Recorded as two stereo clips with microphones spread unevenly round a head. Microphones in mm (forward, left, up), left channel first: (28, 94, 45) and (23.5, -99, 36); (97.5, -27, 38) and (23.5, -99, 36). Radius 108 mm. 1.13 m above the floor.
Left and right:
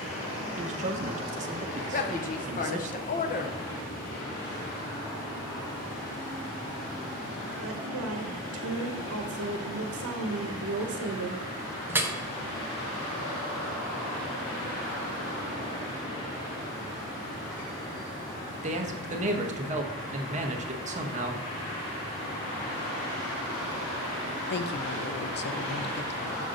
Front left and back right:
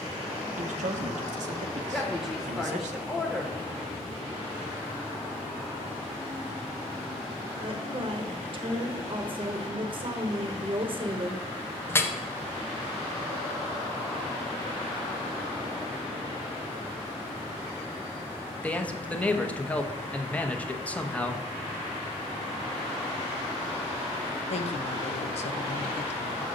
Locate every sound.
0.6 s a man speaking: 150° right, 0.6 m
1.9 s a woman speaking: 135° left, 0.8 m
7.6 s a woman speaking: 90° right, 0.9 m
11.9 s dripping: 20° right, 0.9 m
18.6 s a man speaking: 35° right, 1.0 m
24.5 s a woman speaking: 55° left, 0.7 m